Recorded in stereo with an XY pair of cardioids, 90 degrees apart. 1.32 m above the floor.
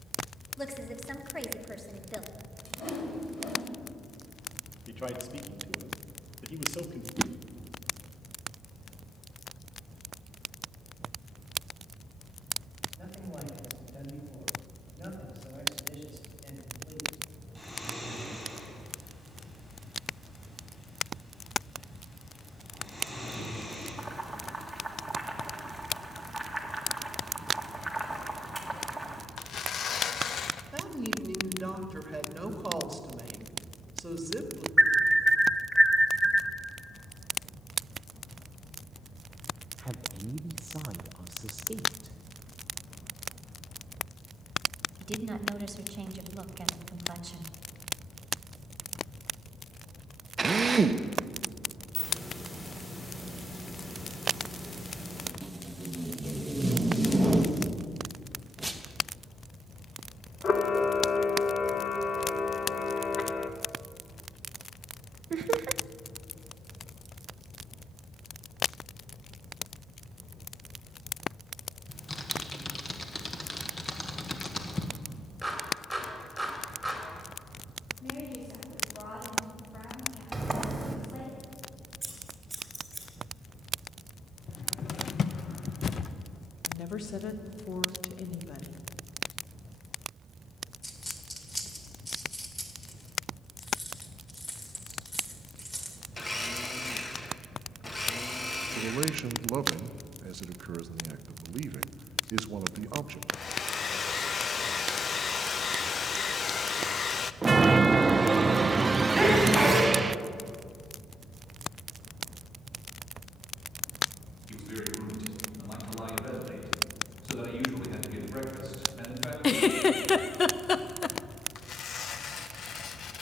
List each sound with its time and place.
0.6 s a woman speaking: 15° left, 2.5 m
2.7 s a whoosh: 65° left, 3 m
4.9 s a man speaking: 20° left, 2.5 m
7.2 s a whoosh: 5° left, 0.9 m
13.0 s a man speaking: 20° left, 6.5 m
17.6 s snoring: 5° left, 8 m
24.0 s boiling: 5° right, 2 m
29.4 s tearing paper: 65° left, 0.8 m
30.7 s a woman speaking: 20° right, 2 m
34.8 s an alarm: 5° left, 1.5 m
39.8 s a man speaking: 10° right, 0.6 m
45.0 s a woman speaking: 35° right, 1.7 m
50.4 s a drill: 35° right, 0.8 m
51.9 s a hiss: 25° left, 3.5 m
55.4 s tape being pulled: 5° right, 1.3 m
60.4 s a camera shutter: 50° left, 1.2 m
65.3 s laughter: 60° right, 0.7 m
71.9 s typing on a keyboard: 25° left, 1.5 m
75.4 s a clap: 5° right, 4 m
78.0 s a woman speaking: 40° left, 4 m
80.3 s a sliding door: 15° right, 2.5 m
82.0 s scissors: 15° right, 3.5 m
84.5 s a cupboard door: 50° left, 0.7 m
86.7 s a woman speaking: 65° left, 1.6 m
90.8 s a dropped coin: 10° left, 2 m
96.1 s a blender: 20° left, 1.7 m
98.8 s a man speaking: 65° right, 0.7 m
103.3 s a hair dryer: 45° left, 0.5 m
107.4 s a chime: 30° right, 0.6 m
109.2 s a sneeze: 15° right, 3 m
114.5 s a man speaking: 35° left, 8 m
119.4 s a giggle: 45° left, 0.7 m
121.5 s tearing paper: 65° left, 0.9 m